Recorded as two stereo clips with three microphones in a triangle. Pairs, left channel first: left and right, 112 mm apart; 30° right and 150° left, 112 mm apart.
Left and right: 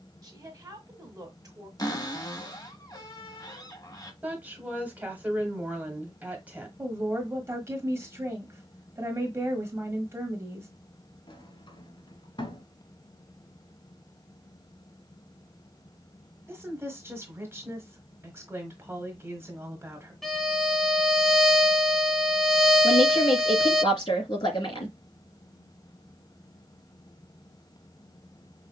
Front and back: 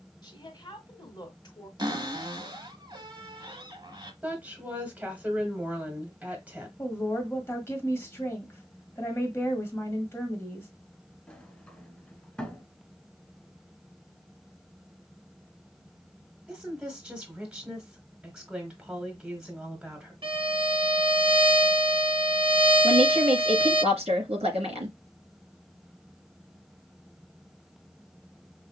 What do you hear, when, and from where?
0.2 s a woman speaking: 55° right, 1.8 m
1.8 s a cupboard door: 125° left, 1.0 m
4.2 s a woman speaking: 150° right, 1.4 m
6.8 s a woman speaking: 65° right, 1.4 m
11.3 s a sliding door: 50° left, 0.8 m
16.5 s a woman speaking: 135° right, 1.3 m
20.2 s a violin: 175° left, 0.5 m
22.8 s a woman speaking: 130° left, 3.5 m